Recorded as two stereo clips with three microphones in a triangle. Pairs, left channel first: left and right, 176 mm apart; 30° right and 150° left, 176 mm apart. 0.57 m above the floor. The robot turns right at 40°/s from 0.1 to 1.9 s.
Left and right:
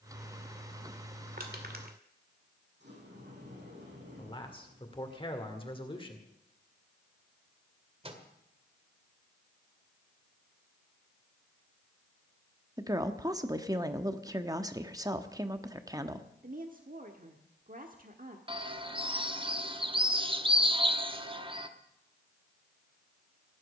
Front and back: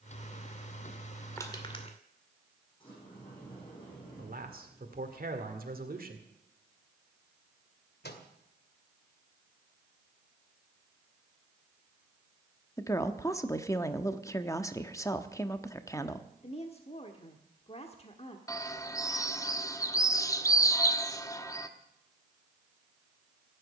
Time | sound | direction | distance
1.4 | crushing | 100° right | 1.9 m
2.8 | a sliding door | 90° right | 6.5 m
4.2 | a man speaking | 145° left | 2.0 m
8.0 | a microwave | 35° right | 1.9 m
12.8 | a woman speaking | 70° right | 0.9 m
16.4 | a woman speaking | 75° right | 1.2 m
18.5 | a bird | 85° right | 1.0 m